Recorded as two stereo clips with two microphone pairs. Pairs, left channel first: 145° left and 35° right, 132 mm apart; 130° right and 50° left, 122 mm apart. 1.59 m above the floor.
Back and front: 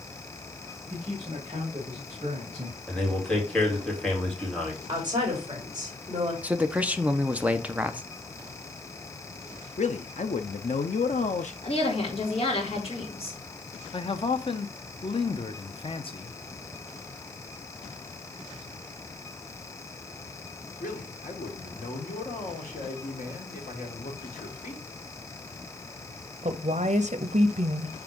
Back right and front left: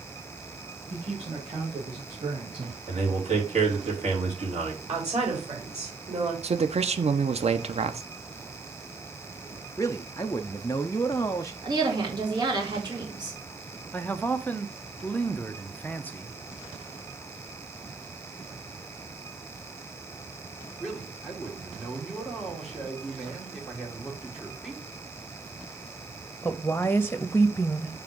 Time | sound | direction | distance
0.9 | a man speaking | 25° left | 3.5 m
2.9 | a man speaking | 60° left | 3 m
4.9 | a woman speaking | 25° left | 4 m
6.4 | a man speaking | 45° left | 0.7 m
9.8 | a man speaking | 170° left | 0.5 m
11.6 | a woman speaking | 105° left | 2.5 m
13.9 | a man speaking | 160° left | 0.7 m
20.8 | a man speaking | 140° left | 1.9 m
26.4 | a woman speaking | 55° right | 0.5 m